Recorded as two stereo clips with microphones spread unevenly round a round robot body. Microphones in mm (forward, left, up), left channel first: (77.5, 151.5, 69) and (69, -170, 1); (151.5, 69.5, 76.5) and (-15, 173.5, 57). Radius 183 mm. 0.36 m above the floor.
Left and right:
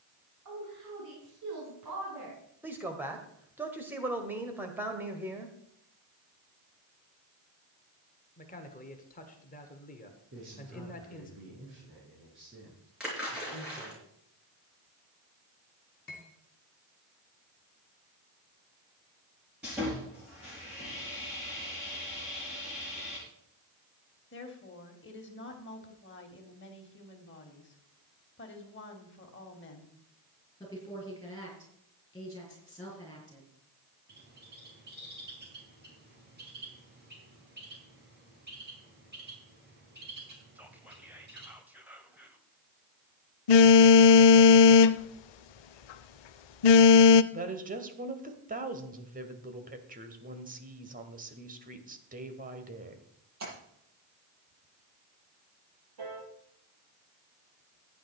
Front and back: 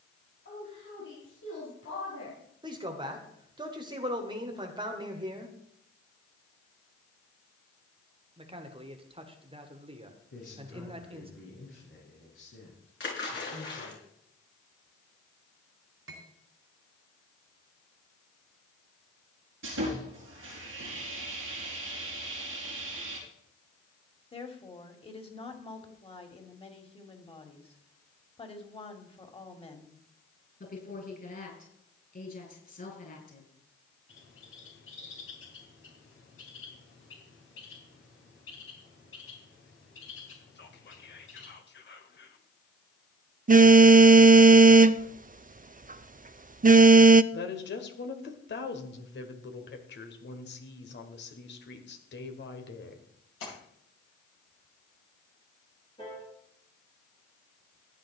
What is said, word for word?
Please go back. Don't you see what it'll mean if I'm found near here? Mechanically, it touched that of Leah, this and in that instant, be infinite in its sins. Therefore, it is not multiplied in the many human bodies, but is one for all men. But before he could act, Ajax himself had acted. That is just one of the thousands of vivid little pictures one sees on the city streets day by day.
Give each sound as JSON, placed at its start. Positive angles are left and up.
{"t": 0.5, "sound": "a woman speaking", "azimuth_deg": -80, "distance_m": 3.5}
{"t": 2.6, "sound": "a man speaking", "azimuth_deg": -160, "distance_m": 1.5}
{"t": 8.4, "sound": "a man speaking", "azimuth_deg": 155, "distance_m": 1.5}
{"t": 10.3, "sound": "a man speaking", "azimuth_deg": -40, "distance_m": 5.0}
{"t": 13.0, "sound": "a splash", "azimuth_deg": -5, "distance_m": 5.5}
{"t": 16.1, "sound": "cutlery clinking", "azimuth_deg": 155, "distance_m": 2.5}
{"t": 19.6, "sound": "sawing", "azimuth_deg": 180, "distance_m": 4.0}
{"t": 24.3, "sound": "a woman speaking", "azimuth_deg": 30, "distance_m": 2.5}
{"t": 30.6, "sound": "a woman speaking", "azimuth_deg": 10, "distance_m": 7.5}
{"t": 34.1, "sound": "a bird", "azimuth_deg": -40, "distance_m": 3.5}
{"t": 40.5, "sound": "whispering", "azimuth_deg": -15, "distance_m": 1.8}
{"t": 43.5, "sound": "a phone buzzing", "azimuth_deg": 95, "distance_m": 0.5}
{"t": 47.3, "sound": "a woman speaking", "azimuth_deg": -45, "distance_m": 1.8}
{"t": 53.4, "sound": "a splash", "azimuth_deg": -50, "distance_m": 9.0}
{"t": 56.0, "sound": "a piano", "azimuth_deg": -110, "distance_m": 4.5}